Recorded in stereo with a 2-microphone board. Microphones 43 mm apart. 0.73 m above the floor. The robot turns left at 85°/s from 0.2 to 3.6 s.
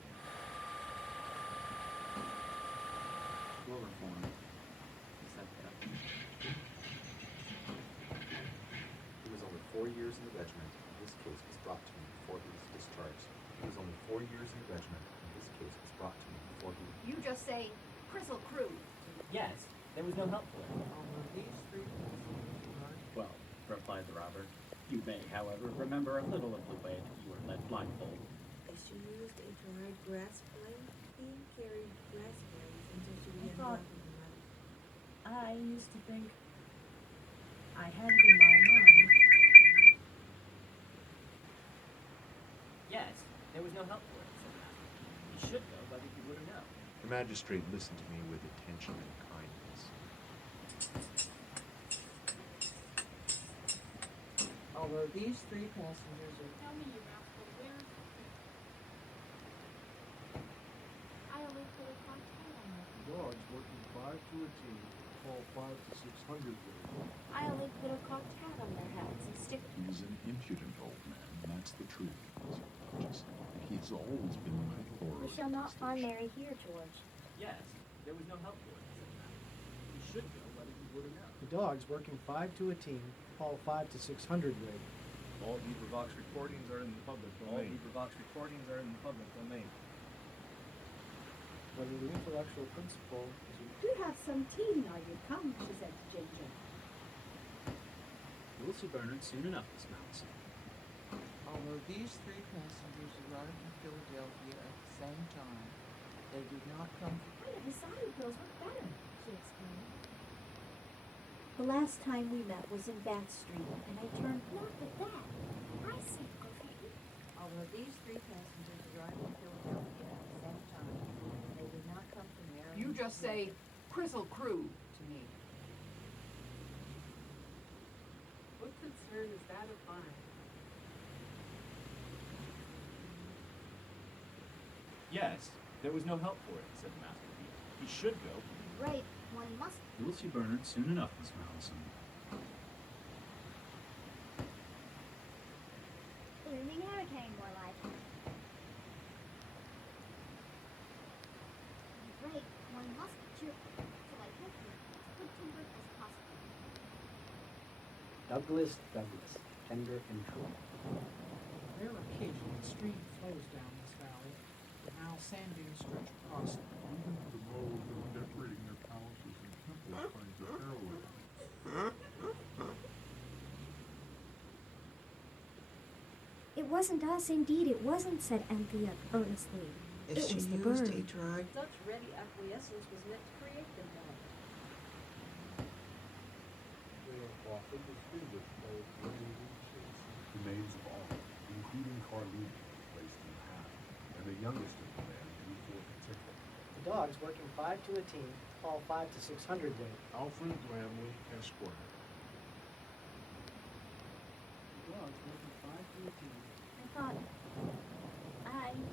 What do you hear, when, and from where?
3.6 s a man speaking: 20° right (ahead or behind), 0.8 m
5.8 s keys jangling: 75° left (ahead or behind), 1.4 m
9.2 s a man speaking: 65° left (ahead or behind), 1.5 m
13.6 s a man speaking: 70° left (ahead or behind), 2.5 m
17.0 s a woman speaking: 60° left (ahead or behind), 1.4 m
19.3 s a man speaking: 70° left (ahead or behind), 3 m
20.9 s a woman speaking: 60° left (ahead or behind), 2 m
23.1 s a man speaking: 45° left (ahead or behind), 1.1 m
28.7 s a woman speaking: 75° left (ahead or behind), 2.5 m
33.4 s a woman speaking: 80° left, 2.5 m
38.1 s an alarm: 35° left (ahead or behind), 0.7 m
42.9 s a man speaking: 50° left (ahead or behind), 1.1 m
47.0 s a man speaking: 15° left (ahead or behind), 0.7 m
50.7 s scissors: 55° left (ahead or behind), 0.7 m
54.7 s a woman speaking: 65° left (ahead or behind), 1.4 m
56.6 s a woman speaking: 60° left (ahead or behind), 2.5 m
61.3 s a woman speaking: 65° left (ahead or behind), 2 m
62.9 s a man speaking: 40° left (ahead or behind), 1.1 m
67.3 s a woman speaking: 60° left (ahead or behind), 1.9 m
69.8 s a man speaking: 15° right (ahead or behind), 0.8 m
75.2 s a woman speaking: 60° left (ahead or behind), 1.7 m
77.4 s a man speaking: 35° left (ahead or behind), 1.2 m
81.4 s a man speaking: 25° left (ahead or behind), 0.7 m
85.4 s a man speaking: 15° right (ahead or behind), 0.6 m
87.5 s a man speaking: 5° left (ahead or behind), 1.1 m
91.8 s a man speaking: 40° left (ahead or behind), 1.5 m
93.8 s a woman speaking: 55° left (ahead or behind), 1.7 m
98.6 s a man speaking: 25° left (ahead or behind), 0.9 m
101.5 s a woman speaking: 10° right (ahead or behind), 0.6 m
107.4 s a woman speaking: 65° left (ahead or behind), 2 m
111.6 s a woman speaking: 50° left (ahead or behind), 1.6 m
114.5 s a woman speaking: 75° left (ahead or behind), 2.5 m
117.4 s a woman speaking: 45° left (ahead or behind), 1.5 m
122.7 s a woman speaking: 50° left (ahead or behind), 0.9 m
128.6 s a woman speaking: 75° left (ahead or behind), 2.5 m
135.1 s a man speaking: 15° left (ahead or behind), 0.8 m
138.5 s a woman speaking: 30° right (ahead or behind), 0.6 m
140.0 s a man speaking: 15° right (ahead or behind), 1.4 m
146.4 s a woman speaking: 30° right (ahead or behind), 0.7 m
151.9 s a woman speaking: 10° left (ahead or behind), 1.5 m
158.3 s a man speaking: 40° left (ahead or behind), 1.1 m
161.6 s a man speaking: 35° left (ahead or behind), 1.1 m
166.9 s a man speaking: 75° left (ahead or behind), 3 m
169.9 s laughter: 15° right (ahead or behind), 0.5 m
176.6 s a woman speaking: centre (ahead or behind), 0.9 m
180.1 s a woman speaking: 20° left (ahead or behind), 1.1 m
181.5 s a woman speaking: 70° left (ahead or behind), 1.4 m
187.0 s a man speaking: 60° left (ahead or behind), 2.5 m
190.3 s a man speaking: 65° left (ahead or behind), 3 m
196.8 s a man speaking: 30° right (ahead or behind), 1.2 m
200.1 s a man speaking: 20° left (ahead or behind), 1.1 m
204.8 s a man speaking: 35° left (ahead or behind), 1.4 m
206.8 s a woman speaking: 45° left (ahead or behind), 1.3 m